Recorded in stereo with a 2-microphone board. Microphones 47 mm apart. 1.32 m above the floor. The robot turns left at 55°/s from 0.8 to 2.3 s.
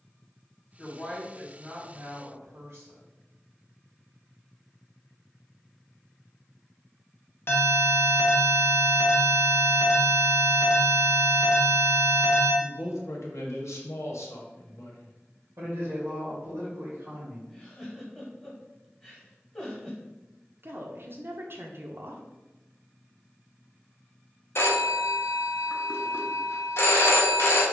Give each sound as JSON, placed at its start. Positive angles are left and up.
{"t": 0.8, "sound": "a woman speaking", "azimuth_deg": 30, "distance_m": 1.3}
{"t": 7.5, "sound": "an alarm", "side_deg": 60, "distance_m": 1.0}
{"t": 12.6, "sound": "a man speaking", "side_deg": 85, "distance_m": 0.8}
{"t": 15.6, "sound": "a man speaking", "side_deg": -50, "distance_m": 1.3}
{"t": 17.5, "sound": "a giggle", "side_deg": 10, "distance_m": 1.2}
{"t": 20.6, "sound": "a woman speaking", "side_deg": -55, "distance_m": 0.6}
{"t": 24.6, "sound": "a phone ringing", "side_deg": 60, "distance_m": 0.6}